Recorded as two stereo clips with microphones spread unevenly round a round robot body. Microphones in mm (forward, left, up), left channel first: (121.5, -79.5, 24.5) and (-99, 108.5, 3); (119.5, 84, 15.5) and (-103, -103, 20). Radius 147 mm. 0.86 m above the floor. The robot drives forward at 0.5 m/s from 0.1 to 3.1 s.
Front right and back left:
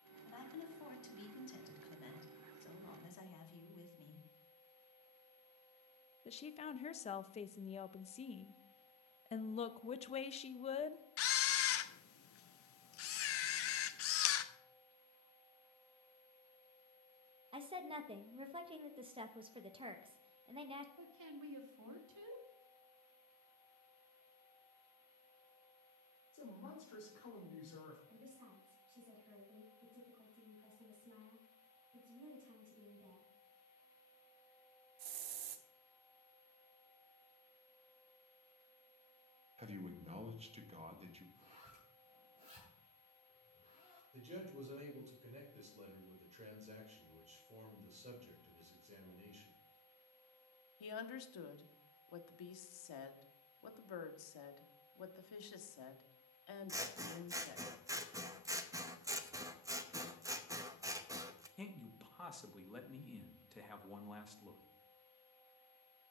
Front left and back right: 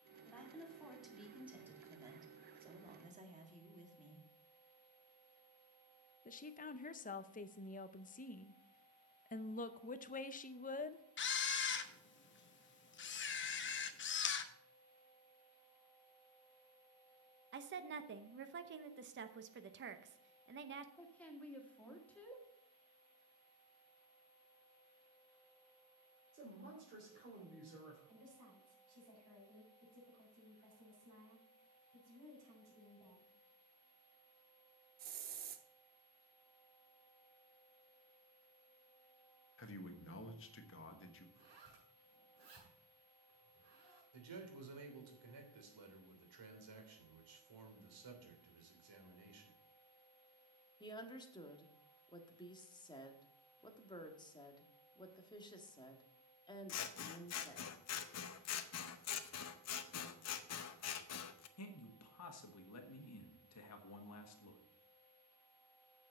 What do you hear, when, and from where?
0.2 s a woman speaking: 45° right, 3 m; by 4.3 s 75° right, 2 m
6.2 s a woman speaking: 15° left, 0.6 m
11.2 s a camera shutter: 5° right, 0.8 m
17.5 s a woman speaking: 165° right, 0.9 m
21.0 s a woman speaking: 125° left, 1.9 m
26.3 s a man speaking: 85° right, 3.5 m
28.1 s a woman speaking: 160° right, 5.5 m
35.0 s a hiss: 160° left, 0.8 m
39.6 s a man speaking: 75° left, 1.2 m
41.4 s a zipper: 150° right, 7 m
44.1 s a man speaking: 155° right, 3 m
50.8 s a woman speaking: 35° right, 1.4 m
56.7 s scissors: 65° left, 0.8 m
61.6 s a man speaking: 55° left, 1.6 m